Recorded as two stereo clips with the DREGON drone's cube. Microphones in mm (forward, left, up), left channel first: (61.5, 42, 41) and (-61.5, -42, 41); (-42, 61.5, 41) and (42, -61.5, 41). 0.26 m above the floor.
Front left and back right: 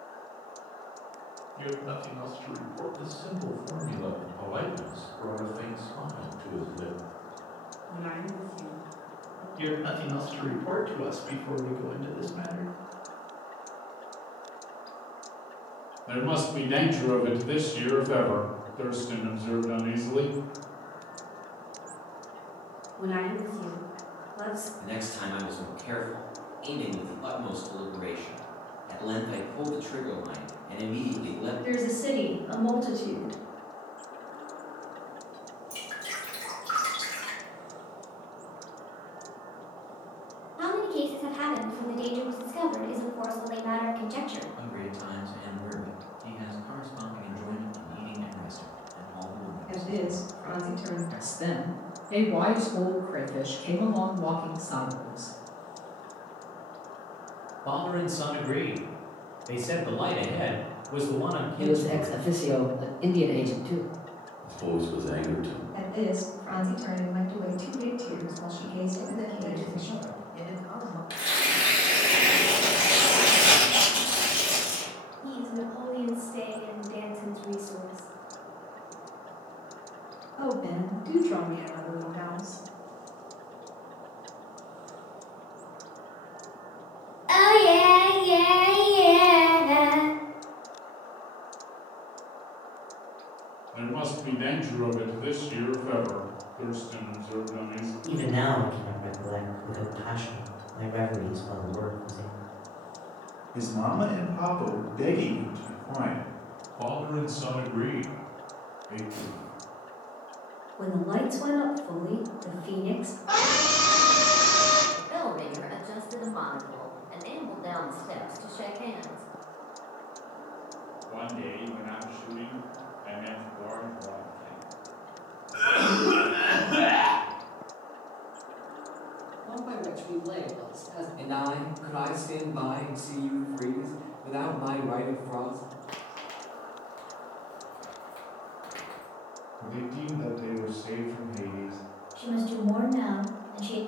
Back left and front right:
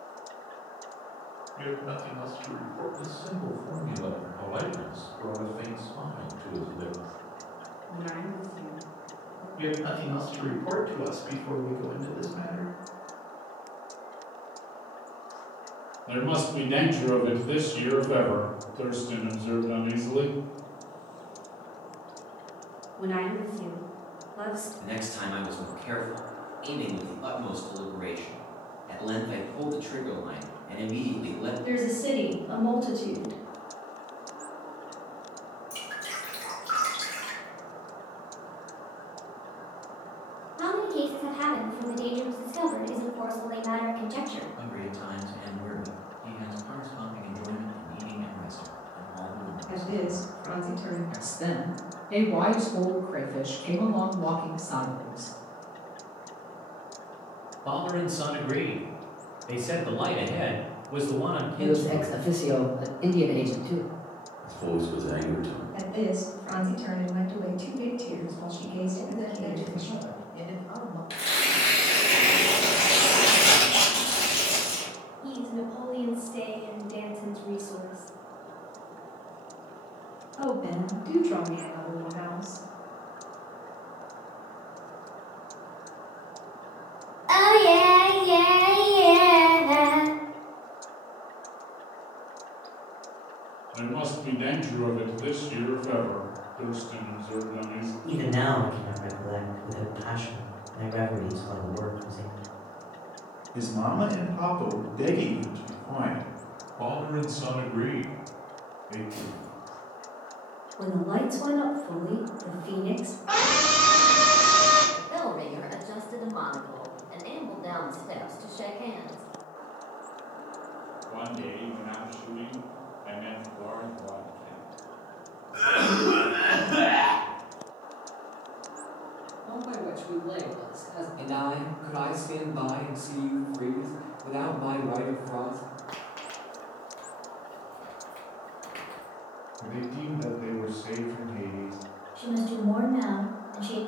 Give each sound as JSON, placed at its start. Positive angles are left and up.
{"t": 1.6, "sound": "a man speaking", "azimuth_deg": 25, "distance_m": 1.2}
{"t": 3.0, "sound": "a man speaking", "azimuth_deg": -5, "distance_m": 1.5}
{"t": 7.9, "sound": "a woman speaking", "azimuth_deg": 85, "distance_m": 1.8}
{"t": 9.6, "sound": "a man speaking", "azimuth_deg": 60, "distance_m": 2.0}
{"t": 16.1, "sound": "a man speaking", "azimuth_deg": -55, "distance_m": 1.5}
{"t": 23.0, "sound": "a woman speaking", "azimuth_deg": 45, "distance_m": 0.9}
{"t": 24.8, "sound": "a man speaking", "azimuth_deg": 15, "distance_m": 1.9}
{"t": 31.6, "sound": "a woman speaking", "azimuth_deg": -45, "distance_m": 1.4}
{"t": 35.7, "sound": "dripping", "azimuth_deg": 10, "distance_m": 1.9}
{"t": 40.6, "sound": "a woman speaking", "azimuth_deg": -55, "distance_m": 1.2}
{"t": 44.6, "sound": "a man speaking", "azimuth_deg": 75, "distance_m": 1.2}
{"t": 49.7, "sound": "a woman speaking", "azimuth_deg": 110, "distance_m": 1.4}
{"t": 51.1, "sound": "a woman speaking", "azimuth_deg": 40, "distance_m": 1.5}
{"t": 57.6, "sound": "a man speaking", "azimuth_deg": 10, "distance_m": 1.0}
{"t": 61.6, "sound": "a man speaking", "azimuth_deg": 65, "distance_m": 1.4}
{"t": 64.4, "sound": "a man speaking", "azimuth_deg": -80, "distance_m": 1.0}
{"t": 65.7, "sound": "a woman speaking", "azimuth_deg": -10, "distance_m": 1.8}
{"t": 69.0, "sound": "a man speaking", "azimuth_deg": 125, "distance_m": 1.0}
{"t": 71.1, "sound": "tearing paper", "azimuth_deg": 80, "distance_m": 0.8}
{"t": 75.2, "sound": "a woman speaking", "azimuth_deg": 155, "distance_m": 1.2}
{"t": 80.4, "sound": "a woman speaking", "azimuth_deg": -10, "distance_m": 1.1}
{"t": 87.3, "sound": "singing", "azimuth_deg": 10, "distance_m": 0.6}
{"t": 93.7, "sound": "a man speaking", "azimuth_deg": -25, "distance_m": 2.0}
{"t": 98.0, "sound": "a man speaking", "azimuth_deg": 5, "distance_m": 2.0}
{"t": 103.5, "sound": "a man speaking", "azimuth_deg": -20, "distance_m": 1.1}
{"t": 106.8, "sound": "a man speaking", "azimuth_deg": -100, "distance_m": 1.1}
{"t": 109.1, "sound": "a camera shutter", "azimuth_deg": -5, "distance_m": 1.7}
{"t": 110.8, "sound": "a woman speaking", "azimuth_deg": 75, "distance_m": 1.7}
{"t": 113.3, "sound": "a scream", "azimuth_deg": 50, "distance_m": 1.0}
{"t": 115.0, "sound": "a woman speaking", "azimuth_deg": 90, "distance_m": 0.9}
{"t": 121.1, "sound": "a man speaking", "azimuth_deg": 100, "distance_m": 1.7}
{"t": 125.5, "sound": "a cough", "azimuth_deg": 80, "distance_m": 1.4}
{"t": 129.5, "sound": "a man speaking", "azimuth_deg": -45, "distance_m": 1.4}
{"t": 131.2, "sound": "a man speaking", "azimuth_deg": -25, "distance_m": 1.5}
{"t": 135.9, "sound": "footsteps", "azimuth_deg": 55, "distance_m": 1.1}
{"t": 139.6, "sound": "a man speaking", "azimuth_deg": -170, "distance_m": 1.8}
{"t": 142.2, "sound": "a woman speaking", "azimuth_deg": 25, "distance_m": 2.0}